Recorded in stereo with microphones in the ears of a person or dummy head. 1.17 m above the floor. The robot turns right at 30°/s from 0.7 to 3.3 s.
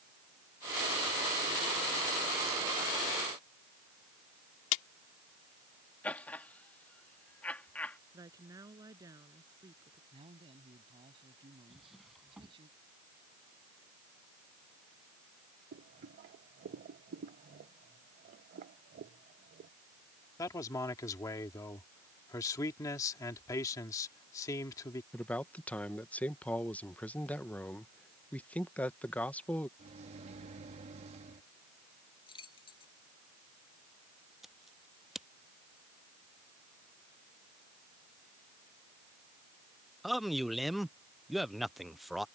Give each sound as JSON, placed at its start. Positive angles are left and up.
{"t": 4.7, "sound": "a clap", "side_deg": 70}
{"t": 6.0, "sound": "laughter", "side_deg": 10}
{"t": 8.1, "sound": "a woman speaking", "side_deg": -15}
{"t": 10.1, "sound": "a man speaking", "side_deg": -30}
{"t": 11.7, "sound": "a drawer", "side_deg": 0}
{"t": 15.7, "sound": "boiling", "side_deg": -40}
{"t": 20.4, "sound": "a man speaking", "side_deg": 20}
{"t": 25.1, "sound": "a man speaking", "side_deg": 10}
{"t": 29.8, "sound": "a microwave", "side_deg": -35}
{"t": 32.3, "sound": "keys jangling", "side_deg": 30}
{"t": 34.4, "sound": "scissors", "side_deg": 0}
{"t": 40.0, "sound": "a man speaking", "side_deg": 0}